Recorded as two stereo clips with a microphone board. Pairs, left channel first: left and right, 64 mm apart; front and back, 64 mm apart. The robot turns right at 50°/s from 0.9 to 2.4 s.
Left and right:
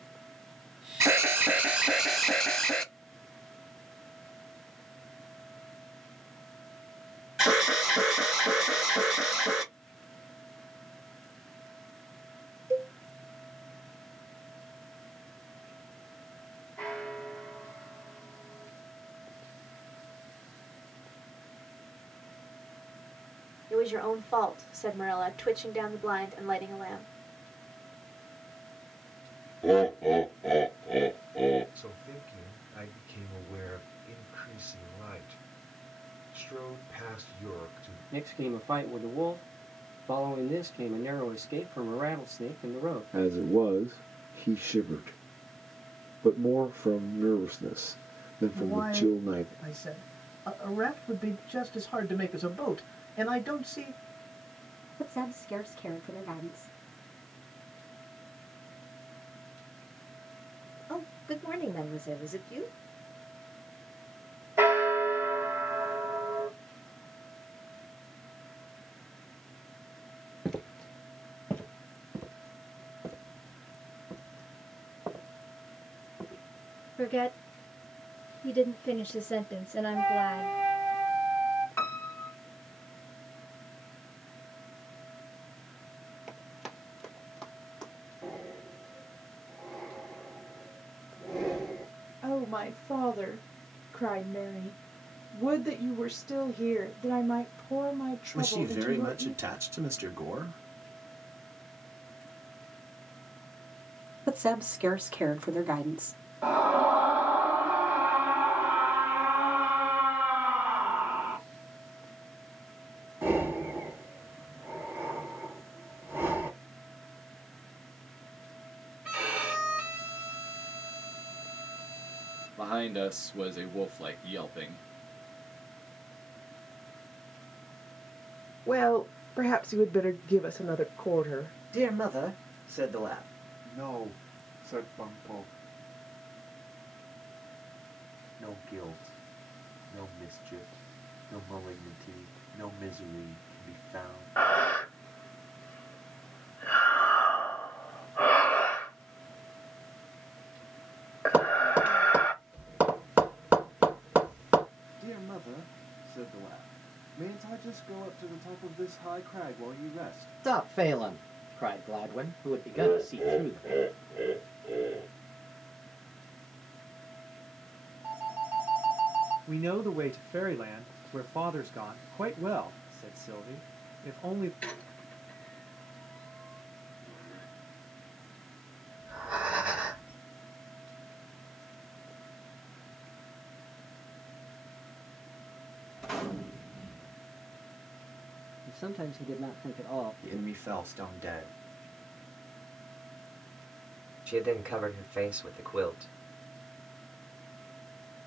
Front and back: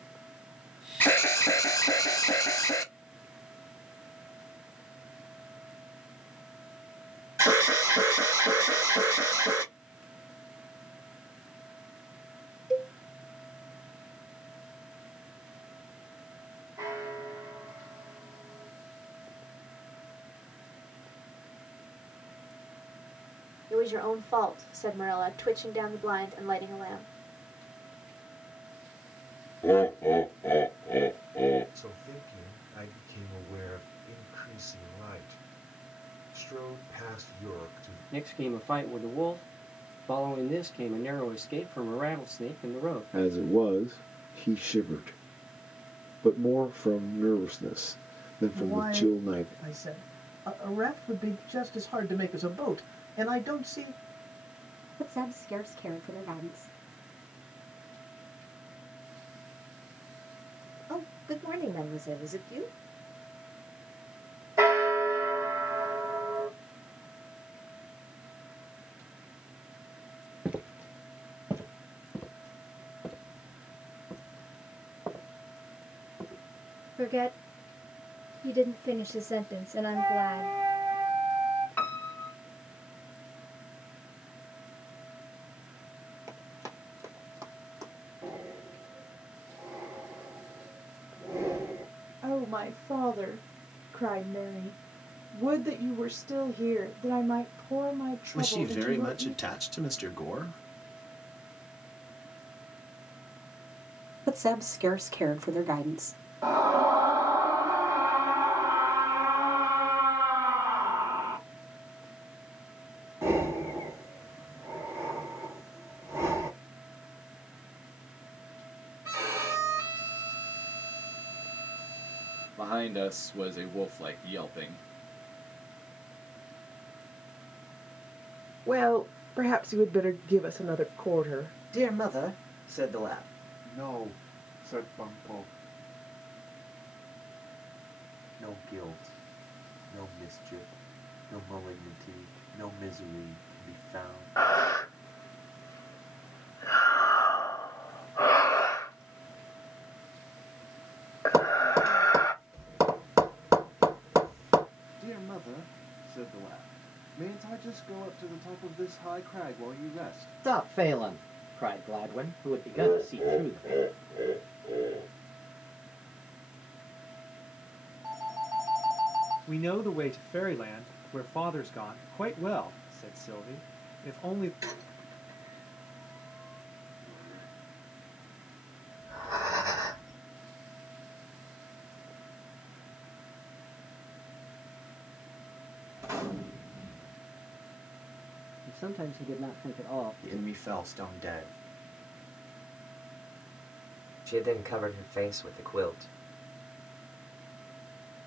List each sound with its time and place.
1.0 s an alarm: 55° right, 0.8 m; by 2.9 s 15° left, 0.8 m
7.4 s an alarm: 175° right, 2 m
12.7 s a cowbell: 100° right, 0.7 m
16.8 s a bell: 160° left, 1.6 m
23.7 s a woman speaking: 170° right, 2.0 m
29.6 s laughter: 10° left, 0.5 m
31.8 s a man speaking: 160° right, 2.5 m
38.1 s a man speaking: 120° right, 1.1 m
43.1 s a man speaking: 130° right, 0.8 m
48.5 s a man speaking: 170° left, 1.9 m
55.0 s a woman speaking: 155° left, 1.5 m
60.9 s a woman speaking: 155° left, 1.7 m
64.6 s a bell: 140° right, 1.3 m
70.5 s footsteps: 160° left, 0.8 m; by 71.7 s 150° left, 1.2 m
72.1 s footsteps: 65° right, 1.4 m; by 76.4 s 160° right, 2.5 m
77.0 s a woman speaking: 160° left, 2.0 m
79.9 s a flute: 165° right, 2.5 m
81.8 s a piano: 55° left, 0.7 m
86.3 s running footsteps: 175° right, 1.2 m; by 87.9 s 170° left, 1.9 m
88.2 s breathing: 170° left, 1.4 m
92.2 s a woman speaking: straight behind, 1.7 m
98.3 s a man speaking: 95° right, 1.1 m
104.3 s a woman speaking: 155° right, 1.4 m
106.4 s a scream: 160° right, 1.2 m
113.2 s breathing: 145° right, 1.8 m
119.0 s a violin: 165° right, 2.5 m
122.6 s a man speaking: 165° right, 1.1 m
128.7 s a woman speaking: 140° left, 0.5 m
131.7 s a man speaking: 140° right, 1.5 m
133.6 s a man speaking: 135° right, 1.6 m
138.4 s a man speaking: 150° right, 2.0 m
144.4 s breathing: 30° left, 0.7 m
151.3 s tapping: 155° right, 2 m
155.0 s a man speaking: 130° right, 1.1 m
160.4 s a man speaking: 165° right, 0.9 m
162.7 s laughter: 170° right, 2 m
168.0 s a phone ringing: 150° right, 1.4 m
169.5 s a man speaking: 70° right, 0.7 m
174.6 s a squeak: 160° left, 2 m
179.0 s breathing: 160° right, 2.5 m
186.0 s a gunshot: 175° left, 1.9 m
188.7 s a man speaking: 165° right, 0.6 m
190.2 s a man speaking: 135° right, 1.5 m
194.3 s a man speaking: 160° right, 2.5 m